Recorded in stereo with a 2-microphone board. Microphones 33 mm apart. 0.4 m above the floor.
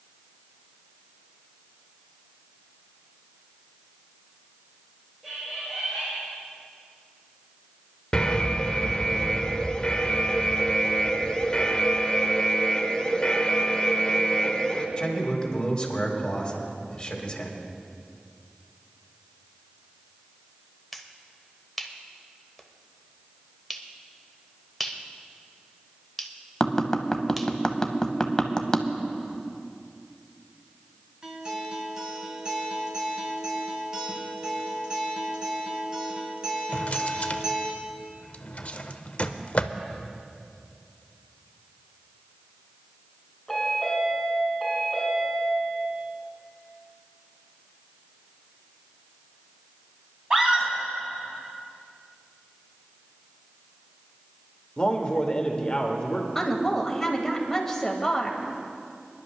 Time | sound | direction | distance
5.2 | laughter | 20° right (ahead or behind) | 6 m
8.1 | an alarm | 20° left (ahead or behind) | 1.0 m
15.0 | a man speaking | 20° left (ahead or behind) | 2.5 m
20.9 | a finger snap | centre (ahead or behind) | 1.0 m
26.6 | tapping | 15° left (ahead or behind) | 0.8 m
31.2 | a guitar | 25° right (ahead or behind) | 2 m
36.7 | a drawer | 40° left (ahead or behind) | 0.6 m
43.5 | a chime | 5° left (ahead or behind) | 5.5 m
50.3 | a scream | 25° right (ahead or behind) | 3.5 m
54.8 | a man speaking | 25° left (ahead or behind) | 1.4 m
56.4 | a woman speaking | 10° left (ahead or behind) | 1.8 m